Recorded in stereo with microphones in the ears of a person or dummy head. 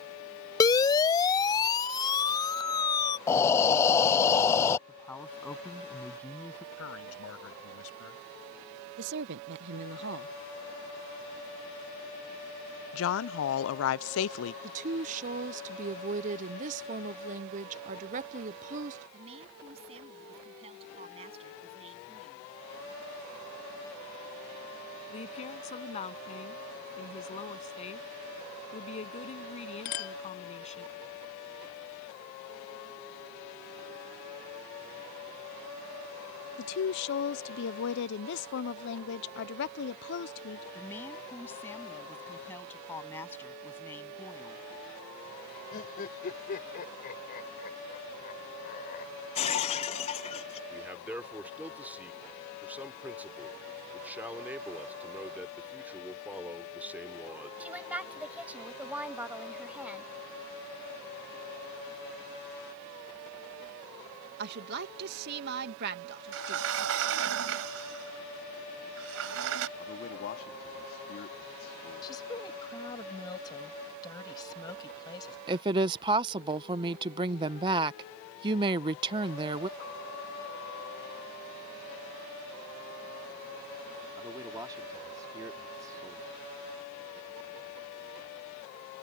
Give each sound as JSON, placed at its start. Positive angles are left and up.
{"t": 0.6, "sound": "a siren", "side_deg": 25}
{"t": 3.3, "sound": "breathing", "side_deg": 20}
{"t": 4.9, "sound": "a man speaking", "side_deg": 5}
{"t": 6.8, "sound": "a man speaking", "side_deg": 85}
{"t": 9.0, "sound": "a woman speaking", "side_deg": -60}
{"t": 12.9, "sound": "a woman speaking", "side_deg": 75}
{"t": 14.6, "sound": "a woman speaking", "side_deg": -40}
{"t": 19.1, "sound": "a woman speaking", "side_deg": -30}
{"t": 25.1, "sound": "a woman speaking", "side_deg": 35}
{"t": 29.9, "sound": "a clink", "side_deg": 45}
{"t": 36.6, "sound": "a woman speaking", "side_deg": 65}
{"t": 40.7, "sound": "a woman speaking", "side_deg": 15}
{"t": 45.7, "sound": "laughter", "side_deg": 50}
{"t": 49.4, "sound": "breaking glass", "side_deg": 40}
{"t": 50.7, "sound": "a man speaking", "side_deg": -5}
{"t": 57.6, "sound": "a woman speaking", "side_deg": -5}
{"t": 64.4, "sound": "a woman speaking", "side_deg": -55}
{"t": 66.3, "sound": "a sliding door", "side_deg": -75}
{"t": 69.8, "sound": "a man speaking", "side_deg": 55}
{"t": 72.0, "sound": "a woman speaking", "side_deg": 25}
{"t": 75.5, "sound": "a woman speaking", "side_deg": -25}
{"t": 79.8, "sound": "a trumpet", "side_deg": 65}
{"t": 84.2, "sound": "a man speaking", "side_deg": -15}